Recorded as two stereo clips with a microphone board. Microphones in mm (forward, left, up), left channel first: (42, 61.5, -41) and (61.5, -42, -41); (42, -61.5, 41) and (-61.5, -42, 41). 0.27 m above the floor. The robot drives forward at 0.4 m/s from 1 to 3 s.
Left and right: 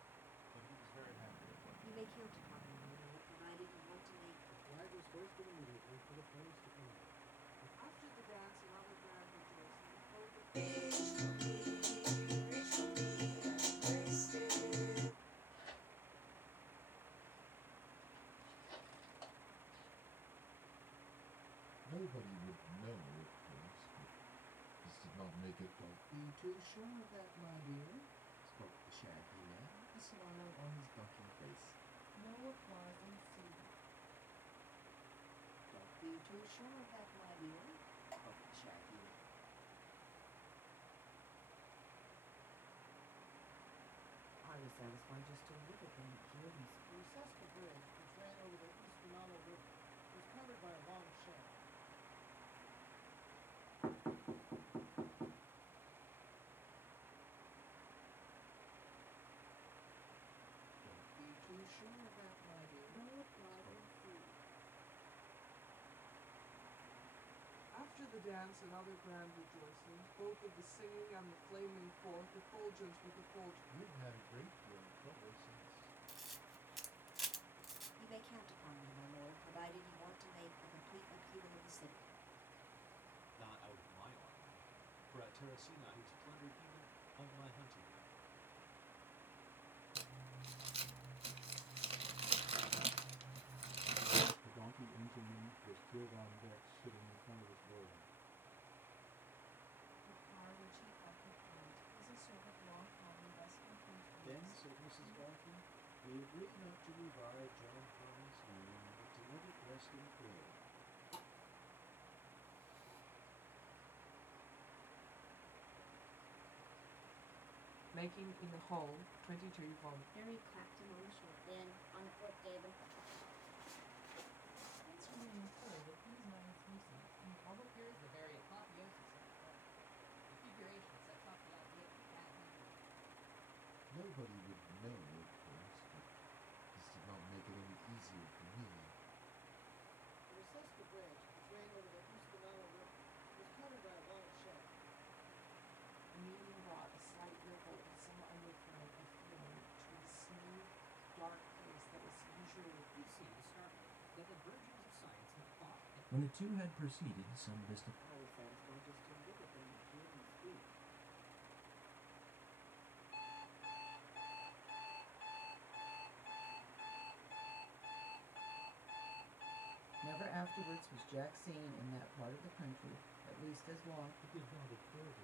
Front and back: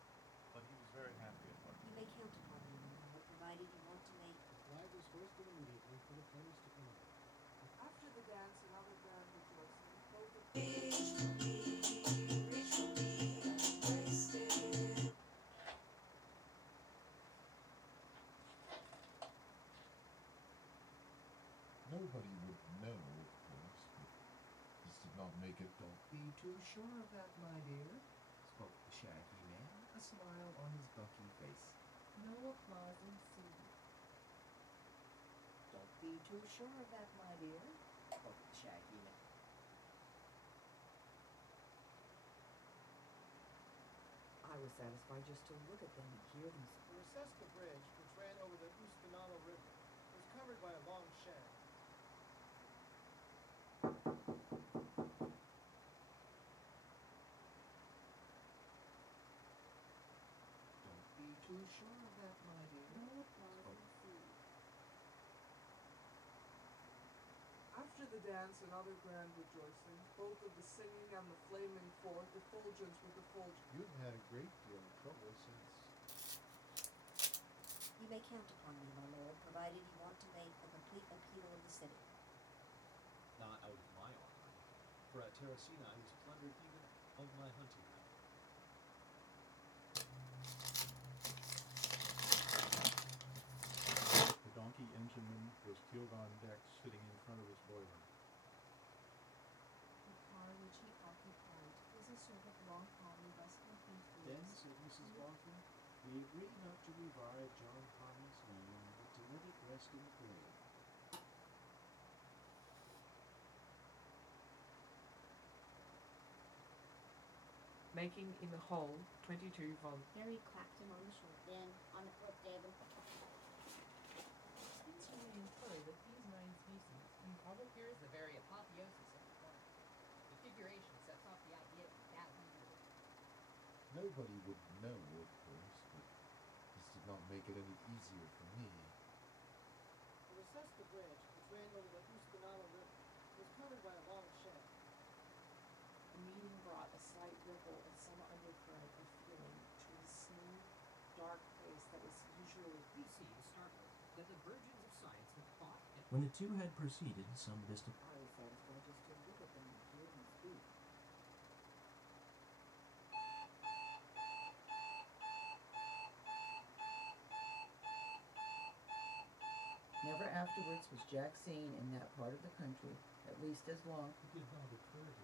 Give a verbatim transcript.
But he was very happy about it. You may count upon him no matter what provided you want to make. The flag was hoisted immediately for the ponies to come out. After the dance and all the grand rejoicing, both the reach for me, reach for me, I'm wasted. Nobody would know, of course, but this did not make it. Don't be too sure of that, my dear, spoke the Shaggy Man, a smile on his bucky face. No applause ensued. Don't be too sure of that, my dear, spoke the Shaggy Man. I was satisfied just to look at them and hear these. The Reseska Bridge, which ran over the Usmanalo River, was covered by a long shaft. Too sure of that, my dear. No applause ensued. After the dance and other grand rejoicings, both of the singing and the flaming forth, effulgence with effulgence. You've had a great deal of trouble since. You may count upon me, my lord, provided you want to make a complete appeal of the city. Not out of my armory, for at Terracina I was plundered even on my hunting ground. The donkey engineman was killed on deck, sitting in front of his boiler. The car which he occupied was a sort of long column thus complete. Then, said Missus Barton, we agreed not to revive John Harmon's name, but to let it rest in prayer. Making in the hall, twenty-two von. Harry clapped him on the shoulder. Then, on the fourth day, the we infer that these nine species in probably appears the very apotheosis of the form. The figuration sets off the idea of the dazzling. Nobody would know, of course, but this did not make it any easier for me. The Reseska Bridge, which ran over the Usmanalo River, was covered by a long shaft. The meeting brought a slight ripple of some undercurrent of feeling to the smooth, dark face that was usually you see to start with. That the virgins of science and thought. And when the two had proceeded some distance, I was satisfied just to look at them and hear them speak. Never afterwards was Jack seen in that part of the country, at least as long. It did not occur to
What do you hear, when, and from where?
0.5 s a man speaking: 70° right, 1.5 m; by 1.7 s 85° right, 1.5 m
1.8 s a woman speaking: 165° right, 2.5 m; by 4.4 s 170° right, 3 m
4.5 s a man speaking: 160° left, 2.5 m
7.8 s a woman speaking: straight behind, 2.0 m
10.5 s a guitar: 135° left, 3 m
15.2 s tearing paper: 125° left, 1.9 m
21.9 s a man speaking: 85° left, 1.7 m
25.8 s a man speaking: 75° right, 1.2 m
32.2 s a woman speaking: 135° left, 3 m
35.7 s a man speaking: 125° left, 1.4 m
38.1 s dripping: 170° left, 0.7 m
44.4 s a woman speaking: 115° right, 1.0 m
46.9 s a man speaking: 100° right, 1.1 m
53.8 s knocking: 170° left, 1.8 m
60.8 s a man speaking: 145° left, 3 m
62.9 s a woman speaking: 160° left, 2.5 m
67.7 s a woman speaking: 170° left, 1.0 m
73.7 s a man speaking: 80° left, 0.9 m
76.1 s a camera shutter: 165° right, 0.7 m
78.0 s a woman speaking: 175° right, 1.3 m
83.4 s a man speaking: straight behind, 1.1 m
90.0 s crumpling: 70° right, 0.6 m
94.4 s a man speaking: 100° right, 1.3 m
100.1 s a woman speaking: 155° left, 2.5 m
104.2 s a man speaking: 120° left, 2 m
111.1 s a thud: 120° left, 1.2 m
117.9 s a woman speaking: 105° left, 1.0 m
120.1 s a woman speaking: 130° left, 2.5 m
121.5 s a woman speaking: 170° right, 2.5 m
122.8 s footsteps: 155° right, 1.6 m; by 125.8 s 155° left, 2.5 m
124.8 s a woman speaking: 125° left, 1.6 m
127.8 s a woman speaking: 90° left, 1.4 m
133.9 s a man speaking: 115° right, 1.3 m
140.3 s a man speaking: 140° left, 2.5 m
146.1 s a woman speaking: 155° right, 1.1 m
152.9 s a man speaking: 155° left, 2.5 m
156.1 s a man speaking: 35° right, 1.0 m
158.0 s a woman speaking: straight behind, 2.5 m
163.1 s an alarm clock: straight behind, 2 m
170.0 s a woman speaking: 120° left, 1.0 m
174.2 s a man speaking: 160° left, 1.6 m